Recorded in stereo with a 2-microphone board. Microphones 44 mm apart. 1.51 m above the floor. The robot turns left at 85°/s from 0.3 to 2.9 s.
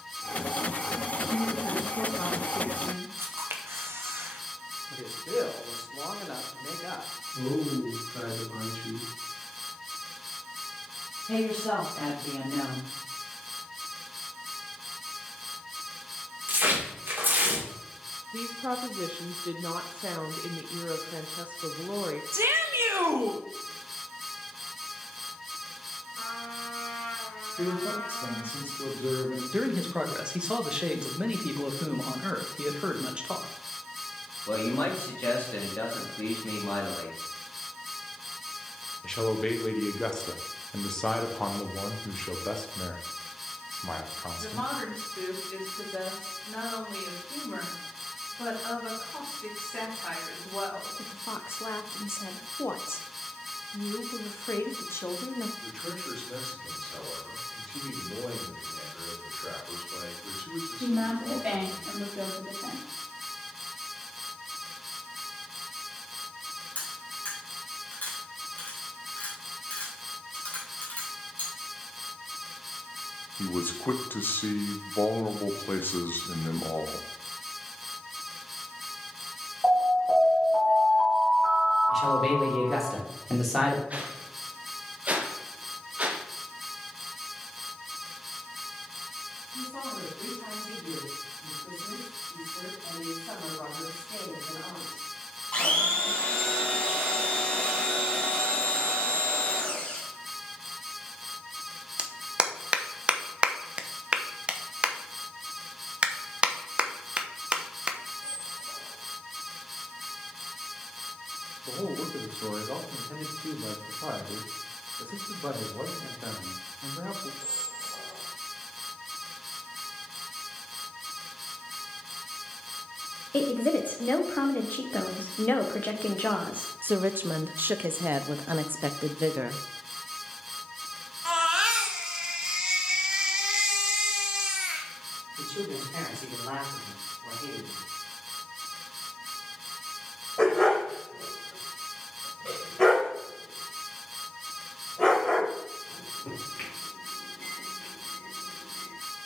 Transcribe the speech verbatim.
But it still was long enough to make up. Oh, cried the pine tree. Pay yourself, add the unknown. These propositions did not sound in the ear of Francesco Valori. Damn you! During his progress, he saw the shades of many people of whom on earth he had heard much talk. Well, you might suggest that it doesn't please me mightily. I shall obey Lady Augusta and decide upon the one who shall best merit. Smiled Constance. The modern spook is possessed not only of humor, but of a caustic satire as well. But the fox laughed and said, "What? You were afraid of the children of..." The treacherous Mexicans, however, continued annoying the commander of the trappers by gratuitous... He mounted the bank and looked over the fence. He was quick to see vulnerable places in them all. I shall obey Lady Augusta and decide... He saw her three times a year, in Christmas, Easter, and in summer brought her to stay with an aunt. The whole work of the story is often intended to by the proprietor, assisted by his wife and family, and perhaps it... It exhibits no prominent cheekbones, no projecting jaws. Sir Richmond shook his head with unexpected vigor. The children's parents either laughed at him or hated him.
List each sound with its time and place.
1.3 s a woman speaking: straight behind, 1.8 m; by 3.1 s 45° left, 1.8 m
3.2 s a camera shutter: 80° right, 1.0 m
4.9 s a man speaking: centre (ahead or behind), 1.1 m
7.3 s a man speaking: 25° left (ahead or behind), 5 m
11.3 s a woman speaking: 25° left (ahead or behind), 1.8 m
16.5 s tearing paper: 50° right (ahead or behind), 2.0 m
18.3 s a woman speaking: 35° right (ahead or behind), 0.6 m
22.3 s a shout: 85° right, 0.9 m
26.2 s a trumpet: 70° left (ahead or behind), 3.5 m
27.6 s a man speaking: 60° left (ahead or behind), 2.5 m
29.5 s a man speaking: 25° right (ahead or behind), 1.2 m
34.5 s a man speaking: 55° left (ahead or behind), 2.5 m
39.0 s a man speaking: 10° left (ahead or behind), 1.2 m
44.4 s a woman speaking: 25° left (ahead or behind), 4.5 m
51.0 s a woman speaking: 85° left, 0.9 m
55.6 s a man speaking: 10° left (ahead or behind), 4 m
60.8 s a woman speaking: 25° right (ahead or behind), 3.5 m
66.8 s cutlery clinking: 40° left (ahead or behind), 4 m
73.4 s a man speaking: 55° left (ahead or behind), 0.9 m
79.6 s an alarm: 5° right (ahead or behind), 3.5 m
81.9 s a man speaking: 5° right (ahead or behind), 2.5 m
83.9 s a whoosh: 30° right (ahead or behind), 1.3 m
89.5 s a woman speaking: 40° left (ahead or behind), 5 m
95.5 s a blender: 30° left (ahead or behind), 3 m
102.0 s a clap: 25° right (ahead or behind), 0.8 m
108.2 s a squeak: 40° left (ahead or behind), 1.9 m
111.7 s a man speaking: 35° right (ahead or behind), 1.6 m
117.4 s a squeak: 70° right (ahead or behind), 1.3 m
123.3 s a woman speaking: 50° left (ahead or behind), 1.1 m
126.8 s a woman speaking: 55° right (ahead or behind), 0.6 m
131.2 s a baby crying: 15° right (ahead or behind), 1.1 m
135.4 s a man speaking: 15° right (ahead or behind), 4 m
140.4 s a dog barking: 20° left (ahead or behind), 3 m
145.9 s a microwave: 50° left (ahead or behind), 3 m